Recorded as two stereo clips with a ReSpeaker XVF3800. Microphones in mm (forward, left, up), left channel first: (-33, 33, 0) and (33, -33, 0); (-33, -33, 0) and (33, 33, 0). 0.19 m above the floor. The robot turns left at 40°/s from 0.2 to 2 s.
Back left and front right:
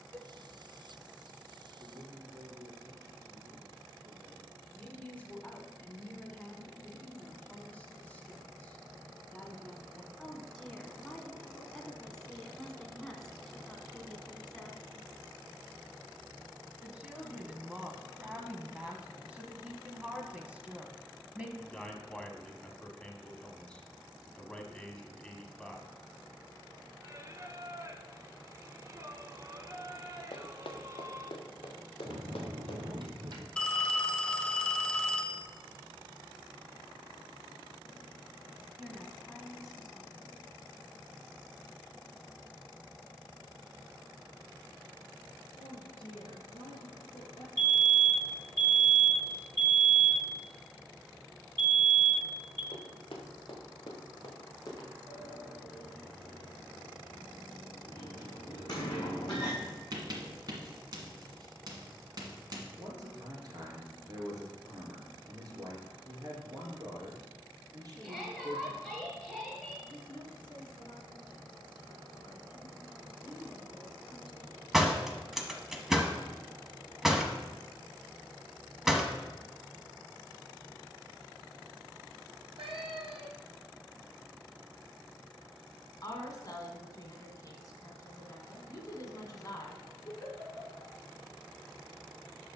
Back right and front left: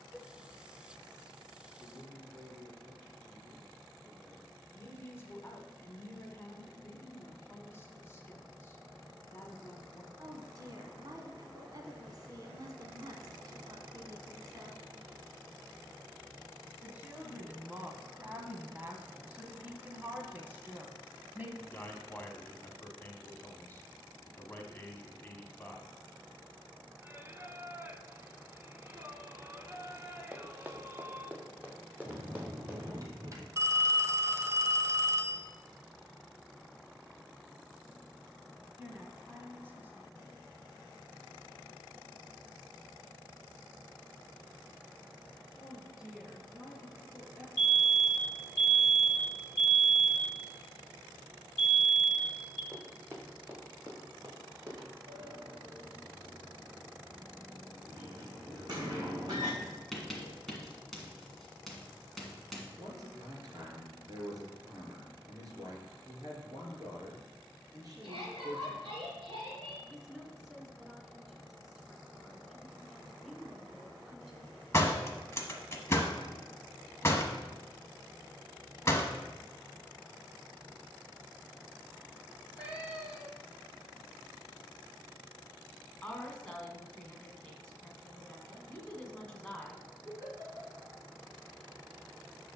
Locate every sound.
0.1 s a cowbell: 90° left, 0.8 m; by 0.3 s 85° left, 0.8 m
1.8 s a man speaking: 55° right, 2.0 m; by 4.6 s 60° right, 2.0 m
4.7 s a woman speaking: 165° right, 1.4 m
10.2 s a woman speaking: 55° left, 1.3 m
16.8 s a woman speaking: 10° left, 1.1 m
21.6 s a man speaking: 160° right, 1.3 m
27.0 s singing: 5° right, 0.6 m
30.3 s running footsteps: 115° left, 1.4 m
32.0 s a bell: 10° right, 1.3 m
33.6 s a phone ringing: 60° left, 0.8 m
38.8 s a woman speaking: 40° left, 1.5 m
45.6 s a woman speaking: 125° left, 4 m
47.6 s a fire alarm: 65° right, 3 m
52.7 s running footsteps: 115° left, 3 m; by 54.9 s 85° left, 2.5 m
55.1 s a sliding door: 90° left, 4 m
59.6 s writing: 50° right, 1.9 m
62.8 s a man speaking: straight ahead, 2.5 m
68.0 s a shout: 55° left, 3.5 m
69.9 s a woman speaking: 135° left, 1.7 m
74.7 s a door slam: 125° right, 0.9 m
82.3 s a cat meowing: 35° right, 1.8 m
86.0 s a woman speaking: 150° left, 1.7 m
90.0 s a giggle: 85° left, 3 m